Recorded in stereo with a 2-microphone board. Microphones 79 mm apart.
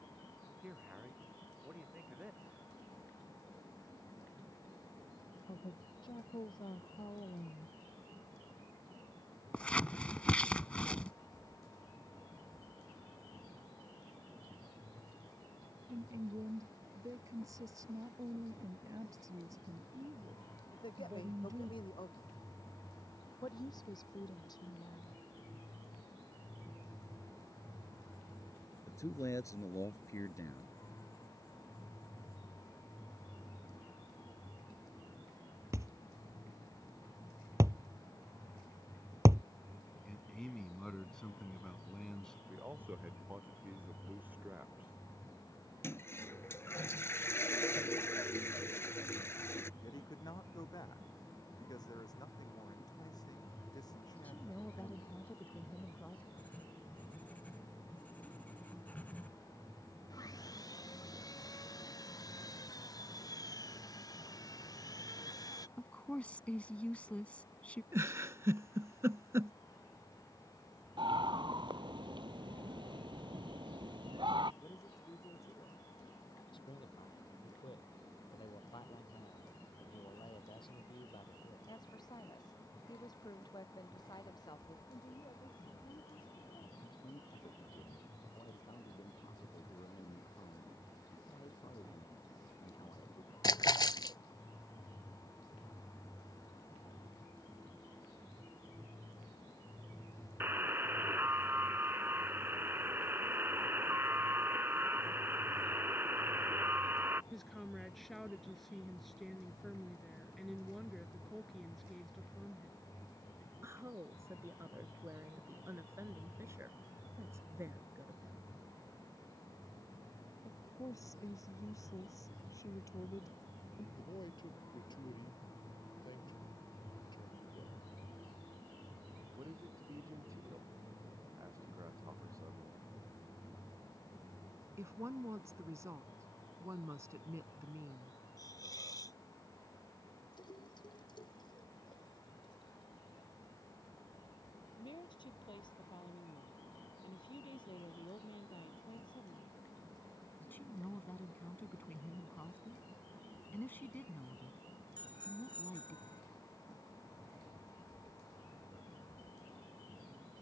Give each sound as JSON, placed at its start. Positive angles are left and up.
{"t": 0.5, "sound": "a man speaking", "side_deg": -15}
{"t": 5.5, "sound": "a woman speaking", "side_deg": 65}
{"t": 9.5, "sound": "scissors", "side_deg": 15}
{"t": 15.9, "sound": "a woman speaking", "side_deg": -40}
{"t": 20.7, "sound": "a man speaking", "side_deg": 80}
{"t": 23.4, "sound": "a woman speaking", "side_deg": 55}
{"t": 28.9, "sound": "a man speaking", "side_deg": 40}
{"t": 35.7, "sound": "a thud", "side_deg": -35}
{"t": 40.0, "sound": "a man speaking", "side_deg": 10}
{"t": 42.5, "sound": "a man speaking", "side_deg": -20}
{"t": 45.8, "sound": "a toilet flushing", "side_deg": 30}
{"t": 49.8, "sound": "a man speaking", "side_deg": 50}
{"t": 54.1, "sound": "a woman speaking", "side_deg": 20}
{"t": 56.4, "sound": "writing", "side_deg": 20}
{"t": 60.1, "sound": "sawing", "side_deg": 50}
{"t": 65.8, "sound": "a woman speaking", "side_deg": 15}
{"t": 67.9, "sound": "a giggle", "side_deg": -35}
{"t": 71.0, "sound": "a scream", "side_deg": -70}
{"t": 74.6, "sound": "a man speaking", "side_deg": 40}
{"t": 76.5, "sound": "a man speaking", "side_deg": 75}
{"t": 81.7, "sound": "a woman speaking", "side_deg": 55}
{"t": 84.9, "sound": "a woman speaking", "side_deg": 75}
{"t": 86.8, "sound": "a man speaking", "side_deg": 70}
{"t": 93.4, "sound": "a splash", "side_deg": 55}
{"t": 100.4, "sound": "a buzzer", "side_deg": -30}
{"t": 107.3, "sound": "a woman speaking", "side_deg": 0}
{"t": 113.6, "sound": "a woman speaking", "side_deg": -35}
{"t": 120.5, "sound": "a woman speaking", "side_deg": 40}
{"t": 124.0, "sound": "a man speaking", "side_deg": 65}
{"t": 129.4, "sound": "a man speaking", "side_deg": -45}
{"t": 134.8, "sound": "a woman speaking", "side_deg": -35}
{"t": 138.4, "sound": "a hiss", "side_deg": 45}
{"t": 140.3, "sound": "a splash", "side_deg": 65}
{"t": 144.8, "sound": "a woman speaking", "side_deg": 70}
{"t": 150.4, "sound": "a woman speaking", "side_deg": 25}
{"t": 155.0, "sound": "a bicycle bell", "side_deg": 60}